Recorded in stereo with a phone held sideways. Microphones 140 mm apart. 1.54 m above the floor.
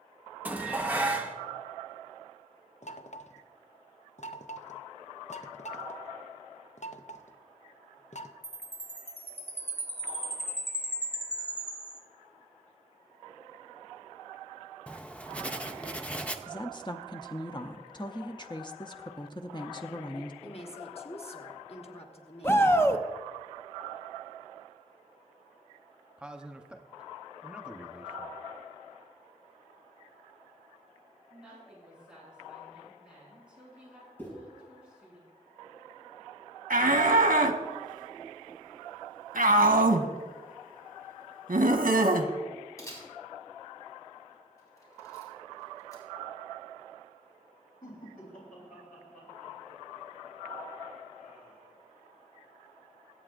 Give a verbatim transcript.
Zebstock continued on till he had traced this cripple to the banks overrunning. I may say too, sir, interrupted the man. Cause and effect. Another relation. Nothing was satisfying that man till he had pulled through student. Ow!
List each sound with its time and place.
0.5 s dishes clattering: 10° right (ahead or behind), 0.9 m
2.8 s knocking: 55° left (ahead or behind), 0.6 m
8.4 s a chime: 15° left (ahead or behind), 1.1 m
14.9 s writing: 10° left (ahead or behind), 0.6 m
16.5 s a woman speaking: 35° left (ahead or behind), 0.5 m
20.4 s a woman speaking: 45° left (ahead or behind), 1.4 m
22.4 s a shout: 15° left (ahead or behind), 0.8 m
26.2 s a man speaking: 5° right (ahead or behind), 0.8 m
31.3 s a woman speaking: 5° right (ahead or behind), 6 m
34.2 s a zipper: 15° left (ahead or behind), 5.5 m
36.7 s a shout: 75° right (ahead or behind), 1.3 m
42.8 s a camera shutter: 25° left (ahead or behind), 3 m
47.8 s laughter: 90° left, 3.5 m